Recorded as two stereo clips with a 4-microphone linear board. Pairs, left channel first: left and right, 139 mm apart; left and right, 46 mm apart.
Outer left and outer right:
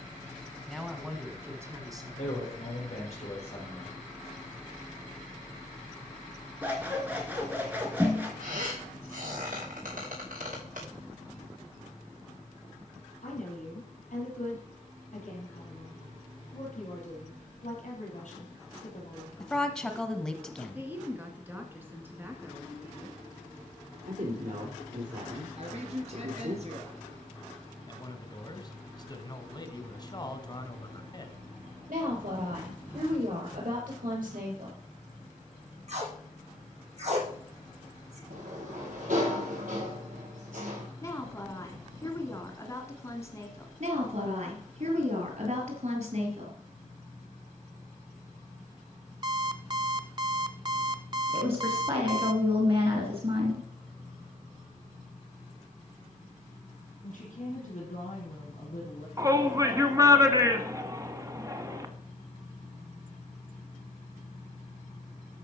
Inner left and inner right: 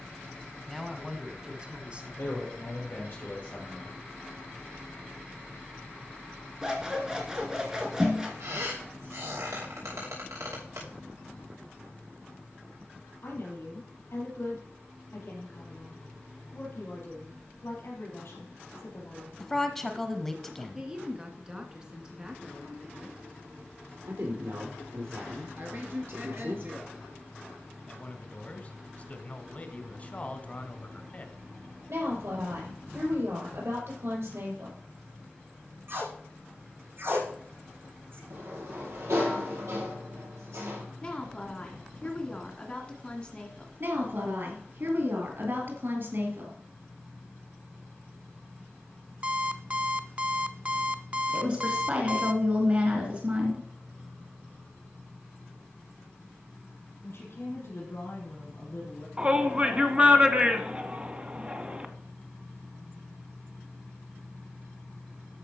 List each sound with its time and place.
0.7 s a man speaking: centre (ahead or behind), 1.3 m; by 2.6 s 40° right (ahead or behind), 1.5 m
2.2 s a man speaking: 50° left (ahead or behind), 5 m
6.6 s scissors: 15° right (ahead or behind), 2.5 m
8.4 s a squeak: 80° right, 5 m
13.2 s a woman speaking: 60° left (ahead or behind), 4.5 m
19.4 s a woman speaking: 5° left (ahead or behind), 1.0 m
20.8 s a woman speaking: 15° right (ahead or behind), 2.5 m
24.0 s a man speaking: 75° right (ahead or behind), 4 m
25.6 s a woman speaking: 50° right (ahead or behind), 3.5 m
27.9 s a man speaking: 30° left (ahead or behind), 1.2 m
31.9 s a woman speaking: 75° right (ahead or behind), 5.5 m
35.9 s tape being pulled: 55° right (ahead or behind), 2.5 m
38.3 s a sliding door: 70° right (ahead or behind), 4.5 m
41.0 s a woman speaking: 20° left (ahead or behind), 2 m
43.8 s a woman speaking: 55° right (ahead or behind), 3.5 m
49.2 s an alarm clock: 30° right (ahead or behind), 0.7 m
51.3 s a woman speaking: 40° right (ahead or behind), 1.8 m
57.0 s a woman speaking: 60° left (ahead or behind), 5 m
59.2 s a shout: 25° right (ahead or behind), 1.4 m